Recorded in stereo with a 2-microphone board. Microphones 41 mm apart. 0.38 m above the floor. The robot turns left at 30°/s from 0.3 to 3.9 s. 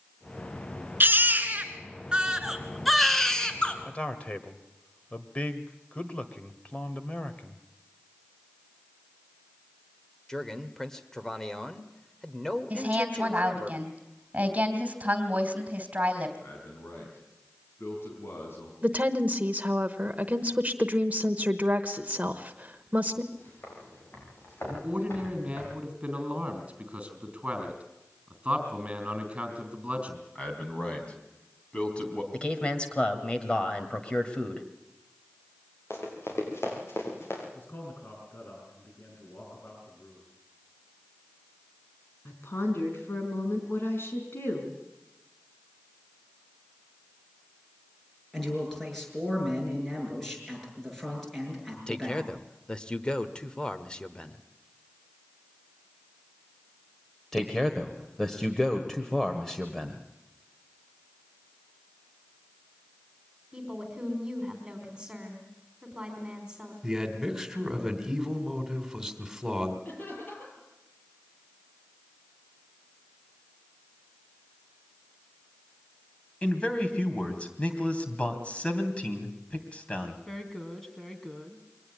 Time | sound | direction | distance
1.0 | a baby crying | 125° right | 1.4 m
3.9 | a man speaking | 30° left (ahead or behind) | 1.6 m
10.3 | a man speaking | 10° left (ahead or behind) | 1.3 m
12.7 | a woman speaking | 30° right (ahead or behind) | 3 m
16.4 | a man speaking | 70° left (ahead or behind) | 4.5 m
18.8 | a woman speaking | 35° right (ahead or behind) | 1.0 m
23.3 | footsteps | 60° left (ahead or behind) | 9.5 m
24.7 | a man speaking | 30° right (ahead or behind) | 4 m
30.4 | a man speaking | 25° left (ahead or behind) | 4 m
32.3 | a man speaking | 25° left (ahead or behind) | 1.8 m
35.9 | running footsteps | 85° left | 6.5 m
37.5 | a man speaking | 55° left (ahead or behind) | 5 m
42.2 | a woman speaking | 65° left (ahead or behind) | 4.5 m
48.3 | a man speaking | 5° left (ahead or behind) | 7 m
51.9 | a man speaking | 20° left (ahead or behind) | 1.0 m
57.3 | a man speaking | 10° left (ahead or behind) | 1.3 m
63.5 | a woman speaking | 20° right (ahead or behind) | 4 m
66.8 | a man speaking | 5° right (ahead or behind) | 3 m
69.8 | laughter | 50° left (ahead or behind) | 9.5 m
76.4 | a man speaking | 30° left (ahead or behind) | 3 m
80.3 | a woman speaking | 10° left (ahead or behind) | 2.5 m